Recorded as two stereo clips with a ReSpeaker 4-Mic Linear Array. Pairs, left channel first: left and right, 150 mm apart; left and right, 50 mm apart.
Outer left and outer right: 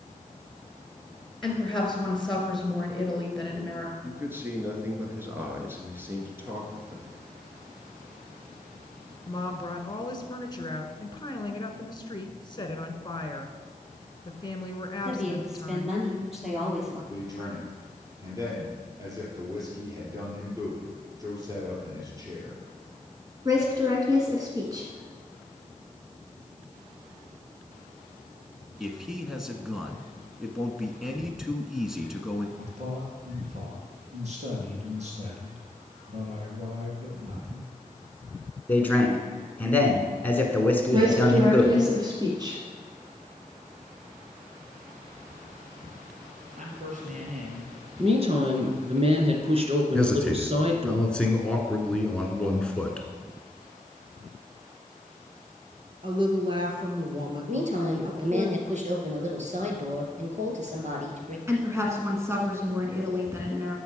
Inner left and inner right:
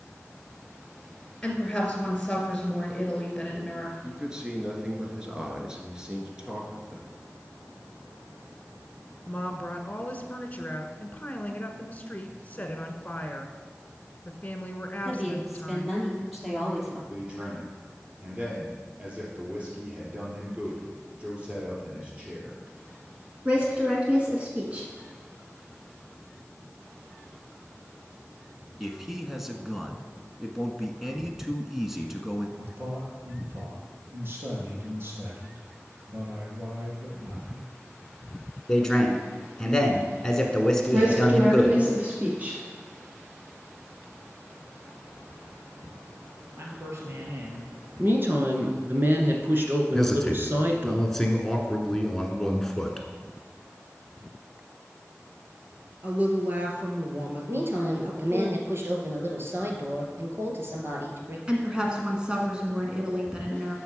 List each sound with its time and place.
1.4 s a woman speaking: 5° left (ahead or behind), 2 m
4.0 s a man speaking: 15° right (ahead or behind), 1.9 m
9.3 s a woman speaking: 30° left (ahead or behind), 1.3 m
15.1 s a woman speaking: centre (ahead or behind), 3.5 m
17.1 s a man speaking: 20° right (ahead or behind), 3.5 m
23.4 s a woman speaking: 25° right (ahead or behind), 1.7 m
28.8 s a man speaking: 5° right (ahead or behind), 1.2 m
32.6 s a man speaking: 50° right (ahead or behind), 3.5 m
38.7 s a man speaking: 10° left (ahead or behind), 1.5 m
40.9 s a woman speaking: 30° right (ahead or behind), 2.5 m
46.6 s a man speaking: 55° right (ahead or behind), 3 m
48.0 s a woman speaking: 40° right (ahead or behind), 1.7 m
50.0 s a man speaking: 5° left (ahead or behind), 1.4 m
56.0 s a woman speaking: 35° right (ahead or behind), 2 m
57.5 s a woman speaking: 55° right (ahead or behind), 2 m
61.5 s a woman speaking: 20° right (ahead or behind), 1.4 m